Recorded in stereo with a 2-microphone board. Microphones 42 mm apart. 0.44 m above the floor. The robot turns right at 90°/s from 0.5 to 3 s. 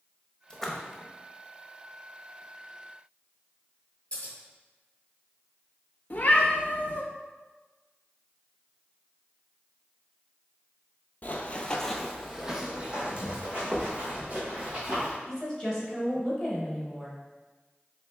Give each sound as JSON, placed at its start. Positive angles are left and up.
{"t": 0.5, "sound": "a splash", "side_deg": 25, "distance_m": 0.5}
{"t": 4.1, "sound": "scissors", "side_deg": 30, "distance_m": 1.1}
{"t": 6.1, "sound": "a cat meowing", "side_deg": 45, "distance_m": 0.5}
{"t": 11.2, "sound": "running footsteps", "side_deg": 45, "distance_m": 0.5}
{"t": 15.3, "sound": "a woman speaking", "side_deg": 15, "distance_m": 0.8}